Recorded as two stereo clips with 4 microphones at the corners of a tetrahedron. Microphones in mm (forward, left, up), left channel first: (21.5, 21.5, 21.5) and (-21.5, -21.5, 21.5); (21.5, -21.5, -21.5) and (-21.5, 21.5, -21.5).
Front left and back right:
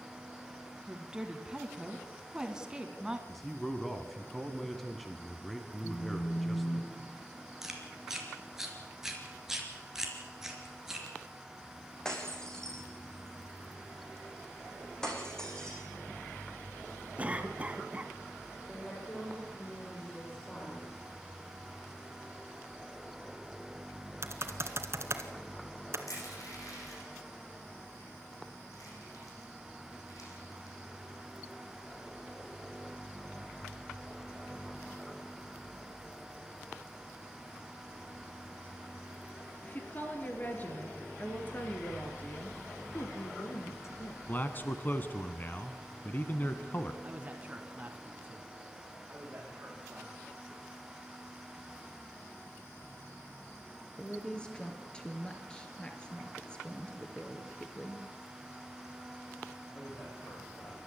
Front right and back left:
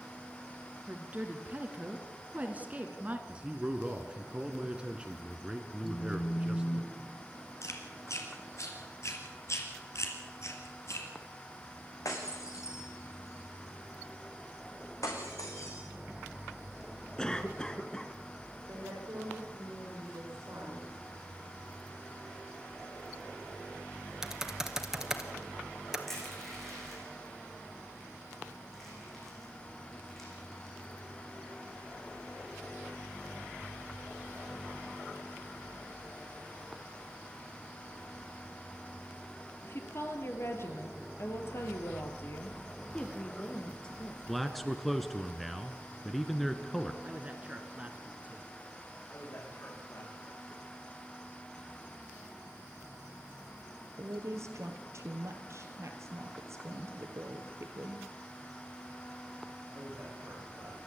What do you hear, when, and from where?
0.9 s a woman speaking: 160° left, 1.9 m
3.3 s a man speaking: 130° left, 1.5 m
5.8 s a phone buzzing: 15° left, 8.5 m
7.6 s chewing: 55° right, 3.5 m
12.1 s breaking glass: 35° right, 4.5 m
17.2 s a cough: 105° right, 1.4 m
18.7 s a woman speaking: 105° left, 9 m
24.2 s typing on a keyboard: 145° right, 1.8 m
26.1 s crushing: 40° left, 8 m
39.6 s a woman speaking: 10° right, 3.5 m
42.9 s a woman speaking: 25° left, 2.5 m
44.3 s a man speaking: 45° left, 1.3 m
47.0 s a man speaking: straight behind, 1.5 m
49.1 s a man speaking: 85° right, 8.5 m
54.0 s a woman speaking: 115° left, 3 m
59.7 s a man speaking: 90° left, 7 m